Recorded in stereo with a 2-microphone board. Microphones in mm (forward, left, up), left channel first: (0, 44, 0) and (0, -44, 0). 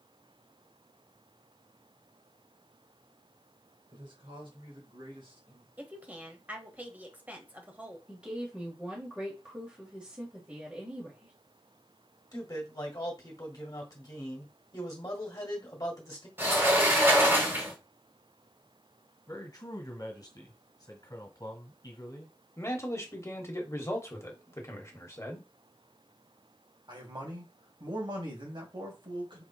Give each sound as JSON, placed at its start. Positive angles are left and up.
{"t": 3.9, "sound": "a man speaking", "side_deg": -65, "distance_m": 3.0}
{"t": 5.8, "sound": "a woman speaking", "side_deg": -20, "distance_m": 1.2}
{"t": 8.1, "sound": "a woman speaking", "side_deg": -15, "distance_m": 1.3}
{"t": 12.3, "sound": "a man speaking", "side_deg": 35, "distance_m": 1.6}
{"t": 16.4, "sound": "a sliding door", "side_deg": -25, "distance_m": 1.7}
{"t": 19.3, "sound": "a man speaking", "side_deg": 40, "distance_m": 1.7}
{"t": 22.6, "sound": "a man speaking", "side_deg": 30, "distance_m": 1.3}
{"t": 26.9, "sound": "a man speaking", "side_deg": -55, "distance_m": 2.0}